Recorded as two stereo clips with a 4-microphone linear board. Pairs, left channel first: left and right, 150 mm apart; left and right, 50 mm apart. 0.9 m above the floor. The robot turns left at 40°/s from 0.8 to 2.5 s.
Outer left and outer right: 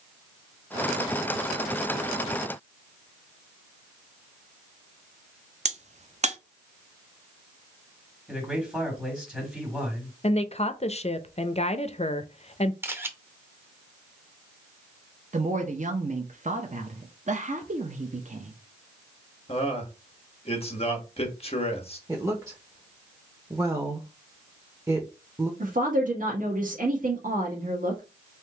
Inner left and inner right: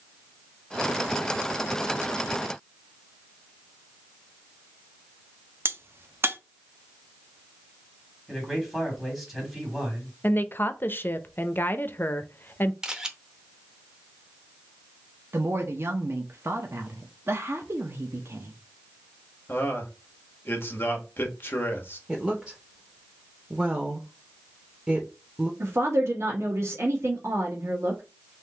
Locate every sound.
5.7 s a crack: 45° right (ahead or behind), 0.6 m
8.3 s a man speaking: 5° right (ahead or behind), 2.5 m
10.2 s a woman speaking: 40° left (ahead or behind), 0.5 m
12.8 s a camera shutter: 15° right (ahead or behind), 0.7 m
15.3 s a woman speaking: 50° right (ahead or behind), 0.7 m
19.5 s a man speaking: 40° left (ahead or behind), 1.3 m
22.1 s a woman speaking: 15° right (ahead or behind), 0.8 m
25.6 s a woman speaking: 55° right (ahead or behind), 1.5 m